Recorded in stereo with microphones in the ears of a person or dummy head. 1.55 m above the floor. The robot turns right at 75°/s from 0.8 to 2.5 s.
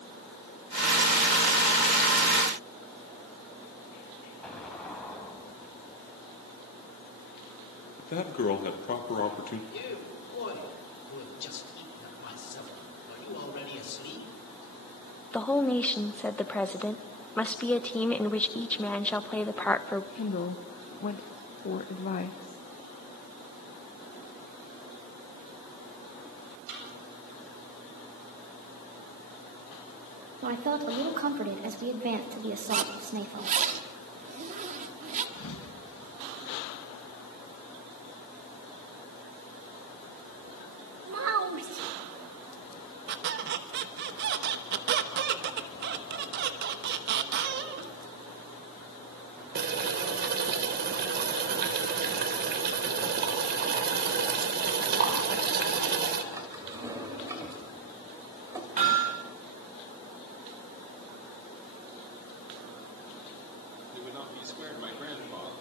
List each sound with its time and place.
4.4 s an explosion: 5° left (ahead or behind), 6 m
8.0 s a man speaking: 45° left (ahead or behind), 1.6 m
9.7 s a man speaking: 60° left (ahead or behind), 7.5 m
15.3 s a woman speaking: 10° left (ahead or behind), 1.2 m
20.1 s a woman speaking: 45° left (ahead or behind), 1.0 m
26.7 s a snare drum: 65° right (ahead or behind), 9.5 m
30.4 s a woman speaking: 40° right (ahead or behind), 2.0 m
32.7 s a zipper: 40° right (ahead or behind), 1.4 m
35.4 s a thud: 70° left (ahead or behind), 5 m
41.1 s a child speaking: 75° right (ahead or behind), 2 m
43.1 s a squeak: 45° right (ahead or behind), 1.0 m
49.5 s boiling: 55° right (ahead or behind), 3 m
56.3 s a drawer: 15° right (ahead or behind), 2 m
58.8 s hammering: 40° right (ahead or behind), 6.5 m
63.9 s a man speaking: 10° right (ahead or behind), 4.5 m